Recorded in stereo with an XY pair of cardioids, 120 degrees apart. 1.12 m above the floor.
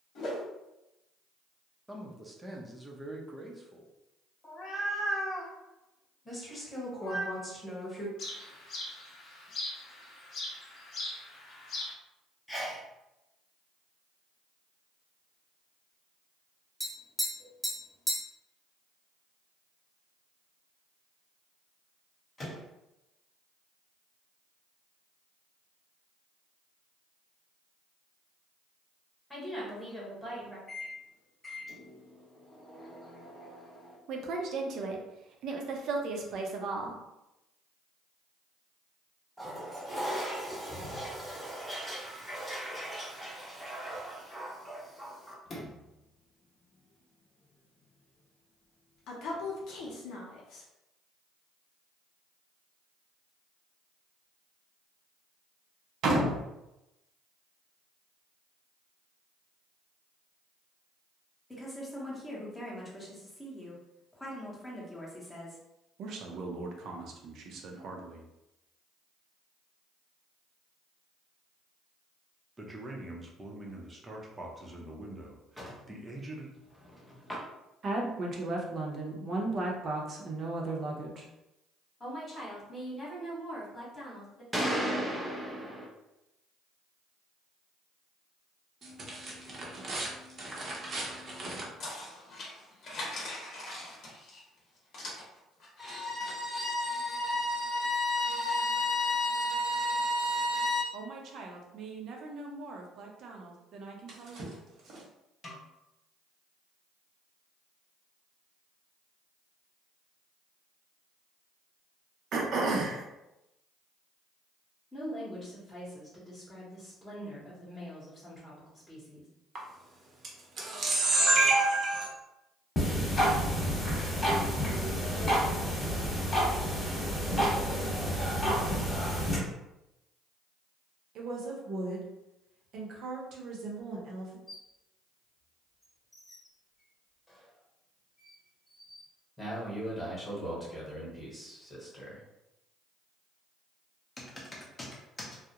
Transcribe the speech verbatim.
Some of the stanzas are very graceful. Mister Skillcorn wants to know if you're... I do not believe it will bite right. We plunged into it, and it was the filthiest place of all. A couple of case knives. Because there's someone here who very much wishes to see you. Quite an old friend of yours, he says. Of course I will, Lord Coniston, she said heartily. The geraniums blooming in the starch boxes in the window. The aged... Had, when she left London, one black box and no other luggage. Oh, my child, may you never know more of Black Donald. The... May you never know more of Black Donald than I can tell you. No language suffices to describe the splendor of the males of some tropical species. It was of wood, and carved to resemble an elephant. Now you and I shall dwell together in peace, sister.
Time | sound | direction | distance
0.1 | a whoosh | 55° left | 1.0 m
1.9 | a man speaking | 10° right | 0.6 m
4.4 | a cat meowing | 35° left | 0.8 m
6.2 | a woman speaking | 10° left | 1.2 m
8.2 | a bird | 50° left | 0.7 m
12.5 | a sneeze | straight ahead | 0.7 m
16.8 | tapping | straight ahead | 1.2 m
22.4 | a microwave | 25° left | 1.1 m
29.3 | a woman speaking | straight ahead | 1.2 m
30.7 | a microwave | 20° left | 1.1 m
34.1 | a woman speaking | 65° right | 0.5 m
39.4 | a toilet flushing | straight ahead | 0.8 m
45.5 | a sliding door | 35° left | 0.8 m
49.1 | a woman speaking | 65° left | 0.7 m
56.0 | a door slam | 65° right | 0.6 m
61.5 | a woman speaking | 10° left | 0.8 m
66.0 | a man speaking | 60° right | 0.5 m
72.6 | a man speaking | 20° right | 0.6 m
75.6 | a drawer | 5° left | 0.5 m
77.8 | a woman speaking | 40° right | 0.7 m
82.0 | a woman speaking | 20° left | 1.2 m
84.5 | a gunshot | 10° right | 0.6 m
88.8 | tearing paper | 35° right | 0.6 m
91.8 | knocking | 55° left | 0.9 m
95.8 | a violin | straight ahead | 1.0 m
100.9 | a woman speaking | 55° right | 0.6 m
104.1 | a drawer | 65° right | 0.9 m
105.4 | a snare drum | 35° left | 0.7 m
112.3 | throat clearing | 60° right | 0.5 m
114.9 | a woman speaking | 5° left | 0.9 m
119.5 | a camera shutter | 40° right | 0.7 m
122.8 | ticking | 20° left | 1.1 m
131.2 | a woman speaking | 60° right | 0.8 m
134.5 | a squeak | 10° left | 1.1 m
139.4 | a man speaking | 10° left | 1.1 m
144.2 | typing on a keyboard | 20° left | 0.6 m